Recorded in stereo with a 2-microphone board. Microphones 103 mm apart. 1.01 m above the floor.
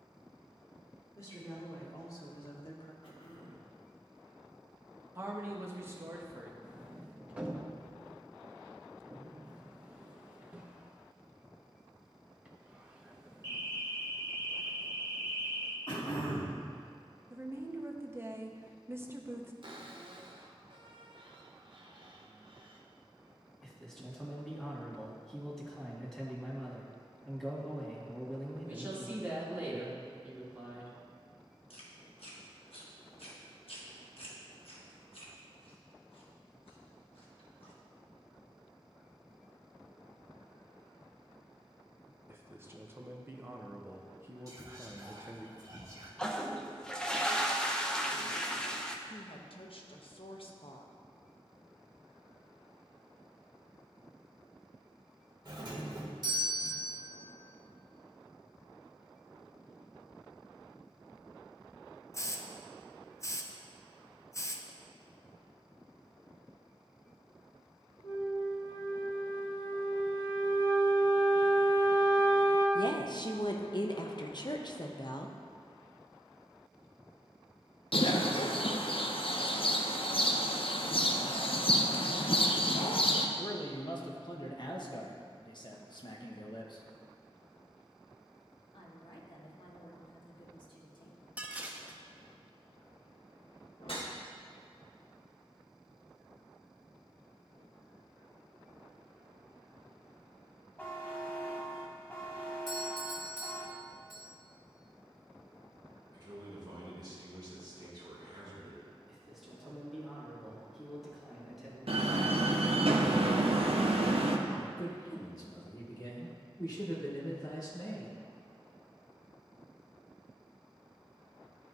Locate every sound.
1.1 s a woman speaking: 35° left (ahead or behind), 2.5 m; by 2.9 s 45° left (ahead or behind), 1.3 m
3.0 s throat clearing: 55° left (ahead or behind), 1.4 m
5.2 s a man speaking: 25° right (ahead or behind), 1.0 m
6.6 s a sliding door: 15° right (ahead or behind), 0.8 m
13.4 s an alarm: 25° right (ahead or behind), 1.1 m
15.9 s throat clearing: 50° left (ahead or behind), 2 m
17.3 s a woman speaking: 25° right (ahead or behind), 0.7 m
19.6 s a cupboard door: 55° right (ahead or behind), 0.9 m
23.6 s a man speaking: 5° left (ahead or behind), 1.7 m
28.6 s a woman speaking: 20° right (ahead or behind), 1.9 m
31.7 s chewing: 65° left (ahead or behind), 1.4 m
42.3 s a man speaking: 25° right (ahead or behind), 0.7 m
44.5 s whispering: 35° right (ahead or behind), 1.6 m
46.2 s a toilet flushing: 5° left (ahead or behind), 0.6 m
49.1 s a woman speaking: 60° left (ahead or behind), 0.9 m
55.5 s a doorbell: 45° right (ahead or behind), 1.8 m
62.1 s a hiss: 30° left (ahead or behind), 0.5 m
68.0 s a flute: 65° left (ahead or behind), 2.5 m
72.8 s a woman speaking: 45° left (ahead or behind), 0.7 m
77.9 s a bird: 60° left (ahead or behind), 0.6 m
83.4 s a man speaking: 45° left (ahead or behind), 1.0 m
88.7 s a woman speaking: 50° left (ahead or behind), 1.5 m
91.4 s dishes clattering: 15° right (ahead or behind), 0.6 m
93.8 s a whoosh: 60° left (ahead or behind), 1.5 m
100.8 s a buzzer: 10° left (ahead or behind), 1.0 m
102.7 s a doorbell: centre (ahead or behind), 1.4 m
106.1 s a man speaking: 40° right (ahead or behind), 2.5 m
109.1 s a man speaking: centre (ahead or behind), 1.6 m
111.9 s a door slam: 70° right (ahead or behind), 0.7 m
114.5 s a man speaking: 35° left (ahead or behind), 1.2 m